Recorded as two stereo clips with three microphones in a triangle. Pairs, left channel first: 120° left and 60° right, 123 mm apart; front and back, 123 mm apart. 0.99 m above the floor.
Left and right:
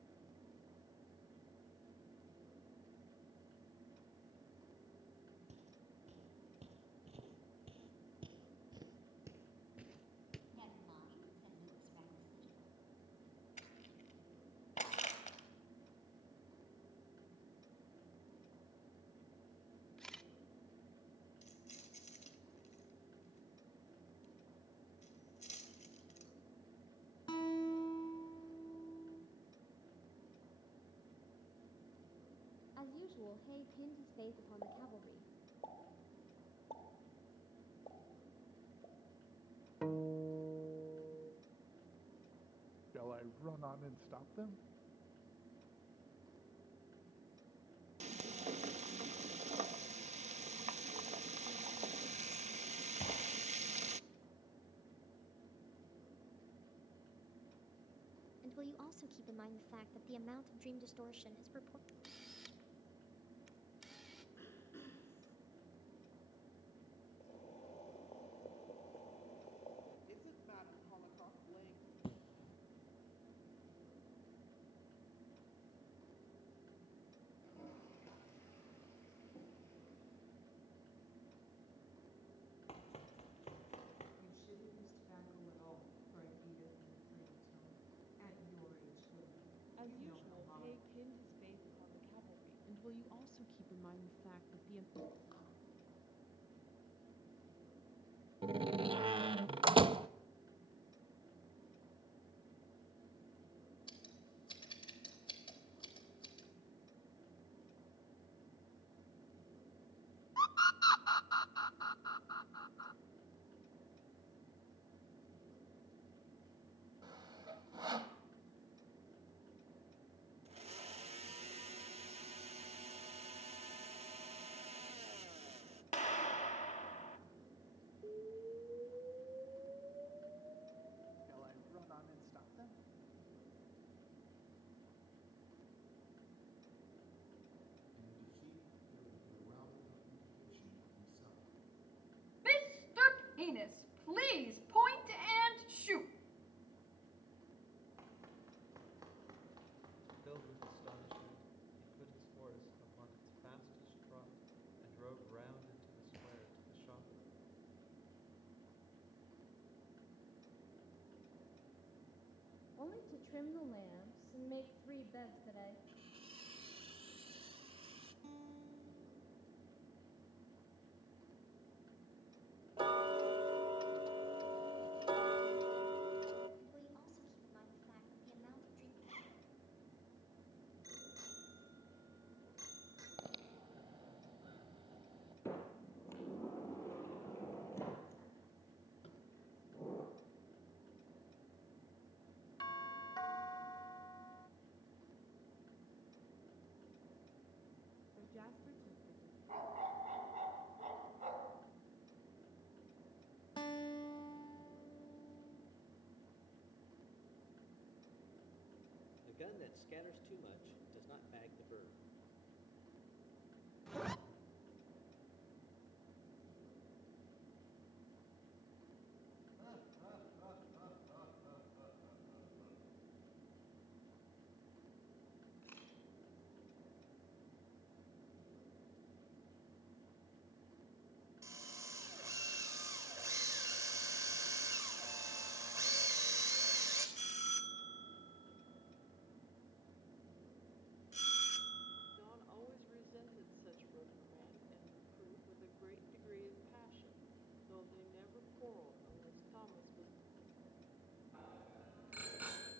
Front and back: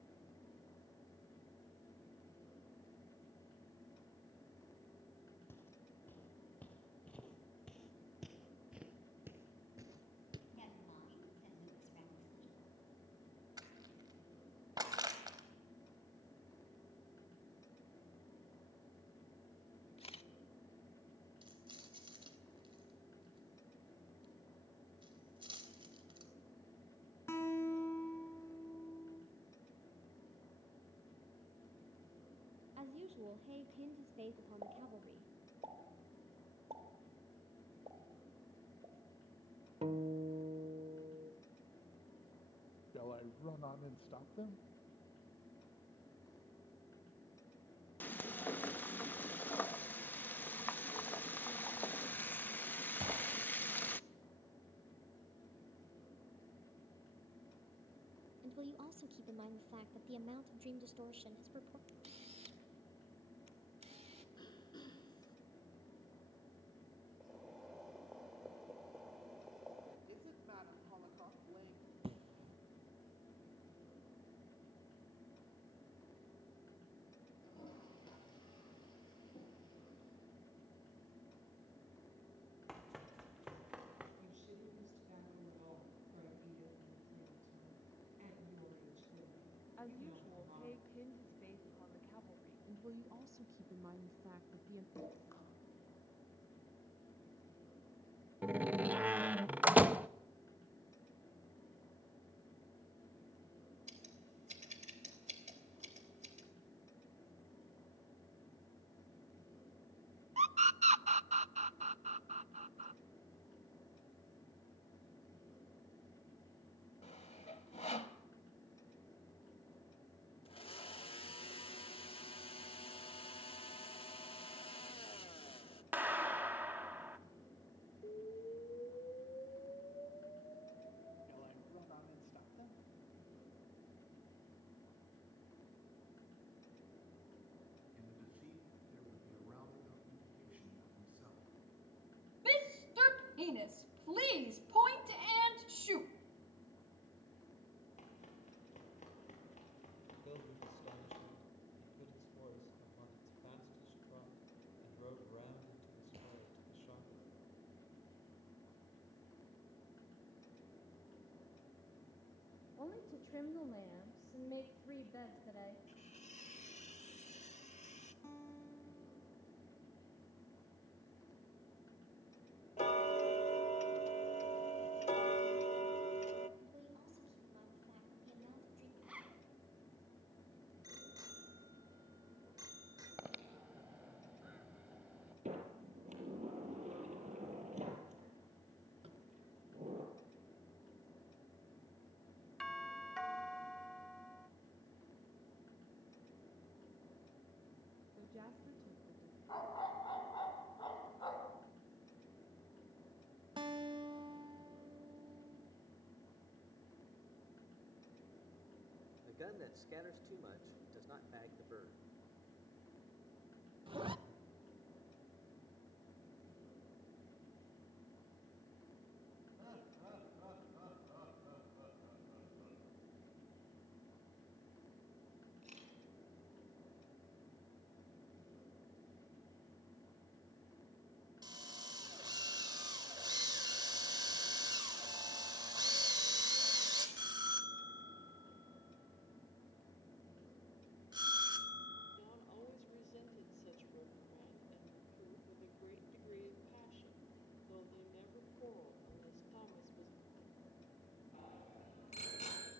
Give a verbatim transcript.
As usual, Hay pinned his faith upon the cavalry. Shall I run on and stop them? And will you also keep in mind the fact that the amount of dream distortion is proportional? Isn't Madame Holocaust laying? You shouldn't use tobacco at all, cried Edith in a plaintive tone. At your age, Lily. As usual, Hay pinned his faith upon the cavalry. And will you also keep in mind the fact that the... Penis, please point and shoot. Filled with astonishment, he put his horse upon its fastest trot and rode round into the square to the shop. Only to trim the lamps and make three beds today. Jasper took the gift. A gun that scatters too much does not bag the bird. Such reprimand and reproof with a great degree of passion, though they never quarreled unless Thomas was...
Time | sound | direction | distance
5.5 | footsteps | 70° right | 3 m
10.5 | a woman speaking | 15° right | 6.5 m
13.6 | crushing | 125° left | 3.5 m
20.0 | a camera shutter | 35° left | 1.3 m
21.4 | keys jangling | 135° left | 3 m
27.3 | a guitar | 70° left | 3 m
32.8 | a woman speaking | 170° left | 1.2 m
34.6 | a pop | 150° left | 3 m
39.8 | a guitar | 150° right | 2 m
42.9 | a man speaking | 15° left | 0.6 m
48.0 | frying | 75° right | 0.5 m
53.0 | a gunshot | 140° left | 3 m
58.4 | a woman speaking | 145° right | 1.1 m
61.9 | a camera shutter | 150° right | 2 m
64.3 | throat clearing | 50° left | 2.5 m
67.2 | boiling | 95° left | 2.5 m
70.1 | a woman speaking | 145° left | 3 m
72.0 | an explosion | 155° left | 0.7 m
77.4 | a toilet flushing | 50° left | 9.5 m
82.7 | running footsteps | 85° left | 3.5 m
84.2 | a woman speaking | 175° right | 9 m
89.8 | a woman speaking | 75° right | 1.5 m
92.7 | a woman speaking | 170° right | 0.6 m
95.0 | dripping | 70° left | 8.5 m
98.4 | a door slam | 105° right | 0.7 m
103.9 | scissors | 165° left | 3.5 m
110.4 | a scream | 170° left | 0.5 m
117.0 | sawing | 10° right | 1.5 m
120.5 | a blender | 35° right | 0.8 m
125.9 | a clap | 105° left | 1.7 m
128.0 | an explosion | 5° left | 3.5 m
131.3 | a man speaking | straight ahead | 2.0 m
137.9 | a man speaking | 100° right | 7 m
142.4 | a shout | 140° right | 1.7 m
148.0 | running footsteps | 5° left | 7 m
150.2 | a man speaking | 20° left | 3.5 m
156.1 | a gunshot | 145° right | 6 m
162.8 | a woman speaking | 60° left | 2 m
165.9 | cutlery clinking | 20° right | 1.3 m
168.2 | a guitar | 65° right | 1.7 m
172.8 | ticking | 15° right | 1.4 m
176.6 | a woman speaking | 150° right | 8 m
179.0 | a zipper | 100° left | 2 m
180.8 | a bicycle bell | 120° right | 3 m
183.2 | breathing | 100° right | 2.0 m
185.4 | a sliding door | 175° right | 6 m
189.0 | tapping | 150° left | 2.5 m
192.6 | a doorbell | 85° left | 1.0 m
198.2 | a woman speaking | 130° right | 1.6 m
199.5 | a dog barking | 50° right | 4.5 m
203.6 | a guitar | 155° left | 1.1 m
209.2 | a man speaking | 120° left | 2.5 m
213.9 | a zipper | 155° right | 1.0 m
219.6 | laughter | 125° right | 7.5 m
225.6 | a camera shutter | 170° right | 5 m
231.4 | a drill | 125° right | 4 m
237.2 | a bell | 130° left | 1.2 m
242.2 | a woman speaking | 15° left | 3 m
249.1 | a thud | 55° right | 1.7 m
251.3 | a bicycle bell | 15° left | 7.5 m